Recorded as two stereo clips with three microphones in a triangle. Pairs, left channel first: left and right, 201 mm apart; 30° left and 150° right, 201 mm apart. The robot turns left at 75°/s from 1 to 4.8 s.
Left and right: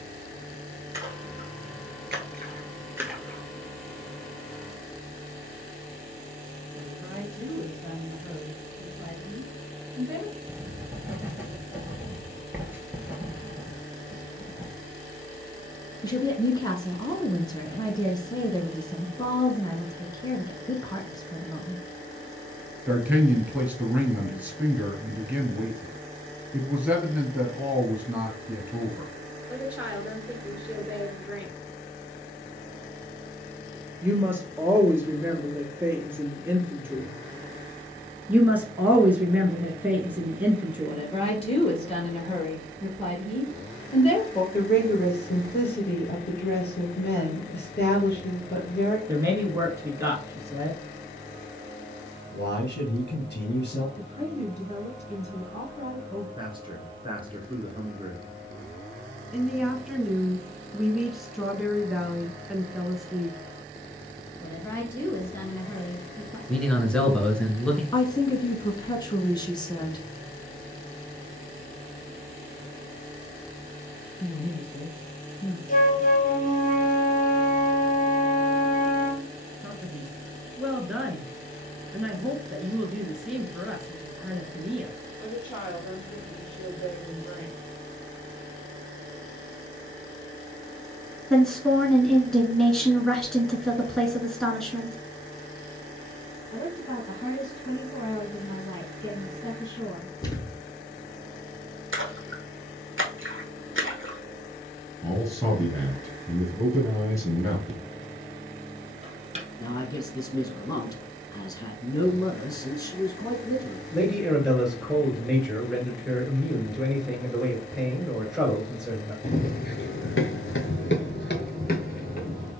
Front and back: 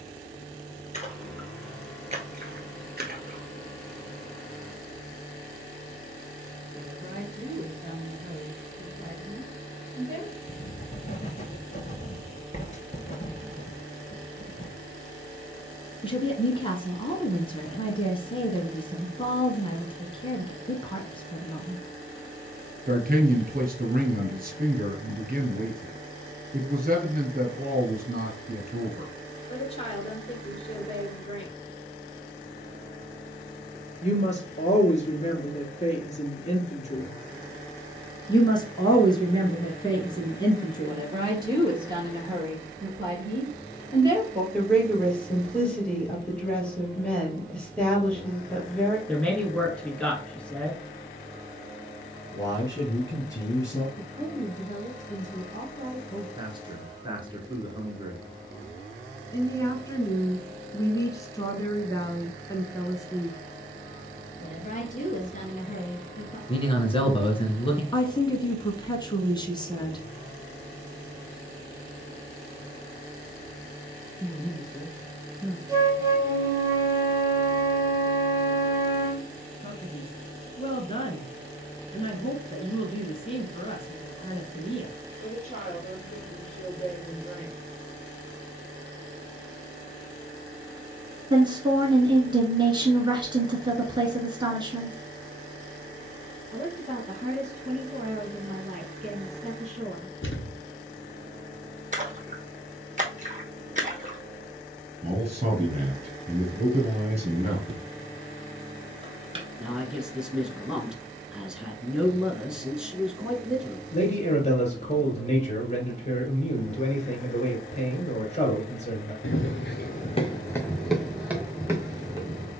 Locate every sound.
0.9 s a splash: 15° right, 1.3 m; by 3.4 s 160° left, 1.3 m
6.7 s a woman speaking: 175° left, 2 m
10.5 s writing: 15° right, 0.9 m
16.0 s a woman speaking: 45° left, 1.1 m
22.9 s a man speaking: 170° right, 1.6 m
29.5 s a woman speaking: 10° right, 2 m
34.0 s a woman speaking: 15° right, 1.6 m
38.3 s a woman speaking: 15° right, 1.4 m
40.9 s a woman speaking: 145° left, 3 m
44.5 s a woman speaking: 115° left, 2.5 m
49.1 s a man speaking: 45° right, 1.8 m
52.3 s a man speaking: 100° left, 2.5 m
54.0 s a woman speaking: 50° left, 1.7 m
56.4 s a man speaking: 120° right, 1.5 m
59.3 s a woman speaking: 5° right, 1.2 m
64.4 s a woman speaking: 20° left, 1.9 m
66.5 s a man speaking: 10° left, 1.1 m
67.9 s a woman speaking: 60° left, 1.1 m
74.2 s a man speaking: 120° left, 1.2 m
75.7 s a flute: 135° left, 1.5 m
79.6 s a man speaking: 5° right, 1.4 m
85.2 s a woman speaking: 155° left, 3 m
91.3 s a woman speaking: 175° left, 1.2 m
96.5 s a woman speaking: 160° left, 3 m
100.2 s a thud: 20° left, 1.1 m
101.9 s a splash: 95° right, 1.1 m
105.0 s a man speaking: 160° left, 2.5 m
107.7 s knocking: 110° right, 1.0 m
109.6 s a man speaking: 130° left, 1.1 m
113.9 s a man speaking: 5° right, 2 m
119.2 s running footsteps: 35° left, 0.8 m; by 122.5 s 140° left, 2 m